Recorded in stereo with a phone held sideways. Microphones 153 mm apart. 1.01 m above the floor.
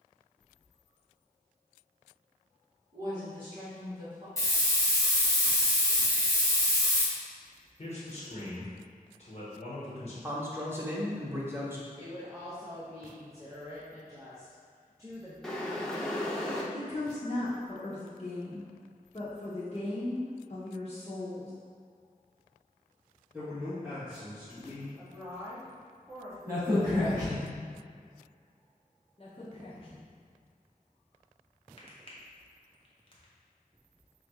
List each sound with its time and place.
2.9 s a woman speaking: 30° right (ahead or behind), 1.8 m
4.4 s a hiss: 20° left (ahead or behind), 0.9 m
7.8 s a man speaking: 45° left (ahead or behind), 1.4 m
10.2 s a man speaking: 15° right (ahead or behind), 0.8 m
12.0 s a woman speaking: 20° right (ahead or behind), 0.7 m
15.4 s boiling: 5° left (ahead or behind), 0.5 m
16.7 s a woman speaking: 40° left (ahead or behind), 0.8 m
23.3 s a man speaking: 10° right (ahead or behind), 1.3 m
25.0 s a woman speaking: 15° right (ahead or behind), 1.8 m
26.5 s a crack: 25° right (ahead or behind), 2.0 m
29.2 s a crack: 35° left (ahead or behind), 0.8 m